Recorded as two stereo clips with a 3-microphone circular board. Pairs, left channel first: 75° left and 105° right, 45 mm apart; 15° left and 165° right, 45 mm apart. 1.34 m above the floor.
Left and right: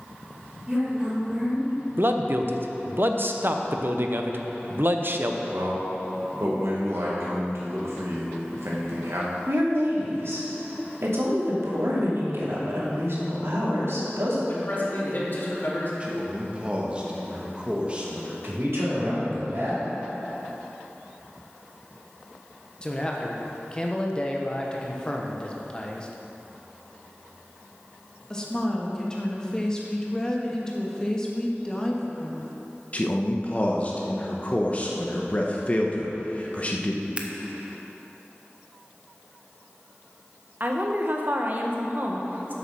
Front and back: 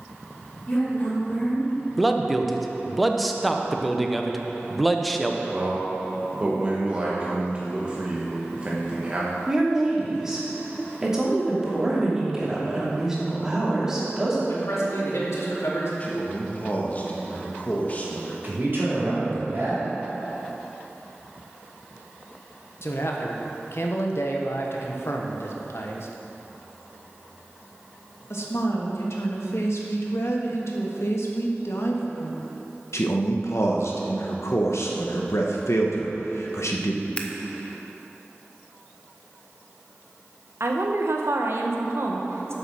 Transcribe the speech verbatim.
Your number? Blood built it. Blood stopped the building of it. Blood shelter. Well, but when will I come to look for you if anything happens? We're ladies. It's only the poor who need to get up at unreasonable hours. Those depressingly hit just remembered to children. Paused, of course. Can we turn around and go back? Soon after, Campbell and Day arrived to confirm the dismal tidings. A smile can turn a face we'd read into a face we'd died for. She only paused in her course when her breath failed her, for she didn't. I wonder how far I am from home.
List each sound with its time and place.
0.7 s a woman speaking: 50° right, 4 m
2.0 s a man speaking: 75° right, 0.8 m
5.5 s a man speaking: 100° right, 1.6 m
9.5 s a woman speaking: 90° right, 2.5 m
14.5 s a man speaking: 25° left, 2.5 m
16.0 s a man speaking: 45° right, 1.6 m
18.4 s a man speaking: 125° right, 4 m
22.8 s a man speaking: 5° left, 1.2 m
28.3 s a woman speaking: straight ahead, 1.3 m
32.9 s a man speaking: 15° left, 1.0 m
37.2 s scissors: 50° right, 0.8 m
40.6 s a woman speaking: 150° right, 1.2 m